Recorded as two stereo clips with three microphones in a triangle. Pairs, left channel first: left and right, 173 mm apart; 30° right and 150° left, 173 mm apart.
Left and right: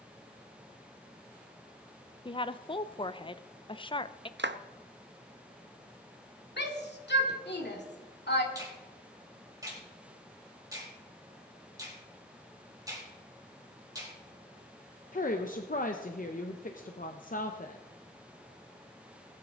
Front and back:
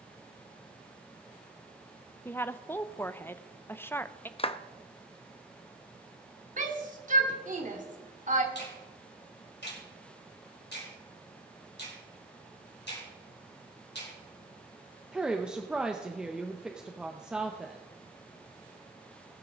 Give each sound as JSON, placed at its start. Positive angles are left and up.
{"t": 2.2, "sound": "a woman speaking", "azimuth_deg": 40, "distance_m": 0.5}
{"t": 4.4, "sound": "a clap", "azimuth_deg": -90, "distance_m": 0.6}
{"t": 6.6, "sound": "a shout", "azimuth_deg": 105, "distance_m": 2.0}
{"t": 8.6, "sound": "a finger snap", "azimuth_deg": -20, "distance_m": 4.5}
{"t": 15.1, "sound": "a woman speaking", "azimuth_deg": 65, "distance_m": 0.8}